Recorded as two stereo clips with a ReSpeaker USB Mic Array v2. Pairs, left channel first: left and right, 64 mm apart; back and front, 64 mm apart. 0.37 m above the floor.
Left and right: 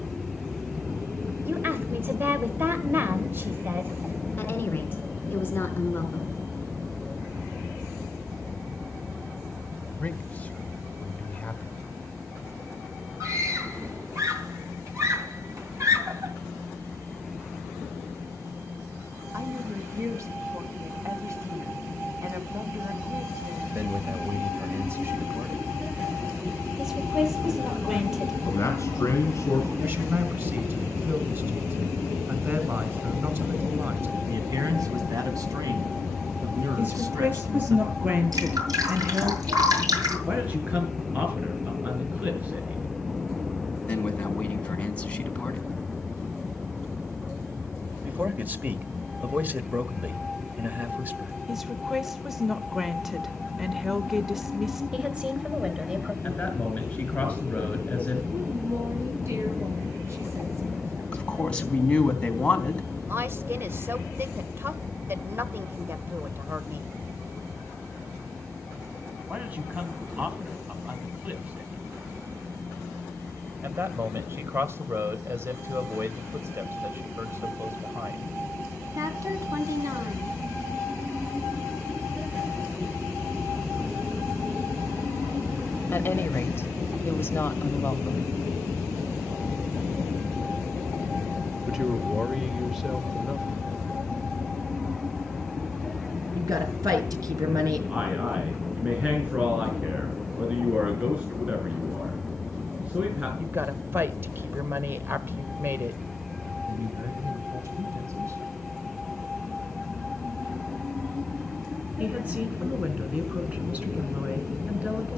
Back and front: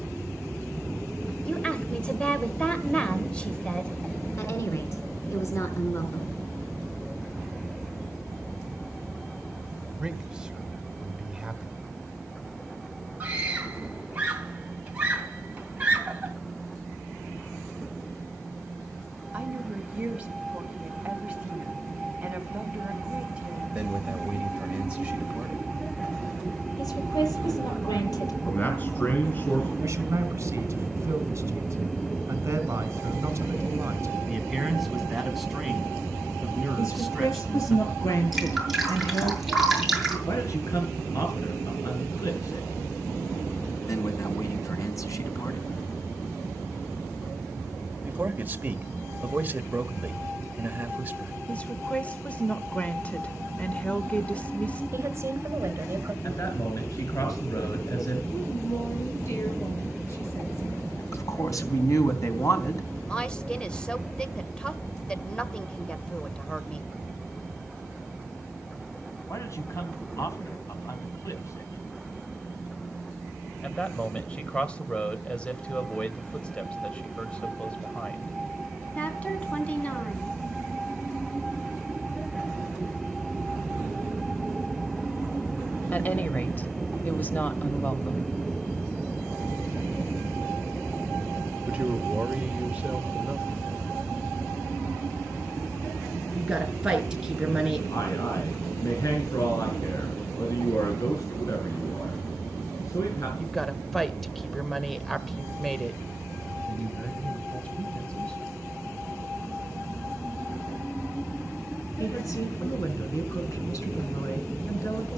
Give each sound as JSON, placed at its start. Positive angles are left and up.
{"t": 1.4, "sound": "a woman speaking", "azimuth_deg": -120, "distance_m": 1.5}
{"t": 4.4, "sound": "a woman speaking", "azimuth_deg": 145, "distance_m": 4.5}
{"t": 10.0, "sound": "a man speaking", "azimuth_deg": 65, "distance_m": 1.6}
{"t": 13.2, "sound": "a scream", "azimuth_deg": -65, "distance_m": 2.5}
{"t": 19.3, "sound": "a woman speaking", "azimuth_deg": -65, "distance_m": 2.5}
{"t": 23.7, "sound": "a man speaking", "azimuth_deg": -65, "distance_m": 1.9}
{"t": 26.8, "sound": "a woman speaking", "azimuth_deg": -170, "distance_m": 8.0}
{"t": 28.4, "sound": "a man speaking", "azimuth_deg": 120, "distance_m": 3.0}
{"t": 29.8, "sound": "a man speaking", "azimuth_deg": -40, "distance_m": 3.5}
{"t": 34.3, "sound": "a man speaking", "azimuth_deg": -90, "distance_m": 3.5}
{"t": 36.8, "sound": "a woman speaking", "azimuth_deg": -150, "distance_m": 5.5}
{"t": 38.3, "sound": "dripping", "azimuth_deg": -85, "distance_m": 7.0}
{"t": 40.3, "sound": "a man speaking", "azimuth_deg": -155, "distance_m": 6.5}
{"t": 43.9, "sound": "a man speaking", "azimuth_deg": 160, "distance_m": 3.5}
{"t": 48.0, "sound": "a man speaking", "azimuth_deg": -45, "distance_m": 1.5}
{"t": 51.5, "sound": "a woman speaking", "azimuth_deg": -165, "distance_m": 1.4}
{"t": 54.9, "sound": "a woman speaking", "azimuth_deg": -20, "distance_m": 2.0}
{"t": 56.2, "sound": "a man speaking", "azimuth_deg": 155, "distance_m": 5.5}
{"t": 58.3, "sound": "a woman speaking", "azimuth_deg": -135, "distance_m": 7.0}
{"t": 61.1, "sound": "a woman speaking", "azimuth_deg": 160, "distance_m": 3.5}
{"t": 63.1, "sound": "a woman speaking", "azimuth_deg": -115, "distance_m": 1.4}
{"t": 69.3, "sound": "a man speaking", "azimuth_deg": -150, "distance_m": 3.0}
{"t": 73.6, "sound": "a man speaking", "azimuth_deg": -115, "distance_m": 2.0}
{"t": 79.0, "sound": "a woman speaking", "azimuth_deg": -115, "distance_m": 3.0}
{"t": 85.9, "sound": "a woman speaking", "azimuth_deg": 130, "distance_m": 1.6}
{"t": 91.7, "sound": "a man speaking", "azimuth_deg": -15, "distance_m": 0.9}
{"t": 96.3, "sound": "a woman speaking", "azimuth_deg": -75, "distance_m": 5.0}
{"t": 97.9, "sound": "a man speaking", "azimuth_deg": -155, "distance_m": 5.5}
{"t": 103.4, "sound": "a woman speaking", "azimuth_deg": -95, "distance_m": 1.4}
{"t": 106.7, "sound": "a man speaking", "azimuth_deg": -110, "distance_m": 2.5}
{"t": 112.0, "sound": "a woman speaking", "azimuth_deg": -155, "distance_m": 4.5}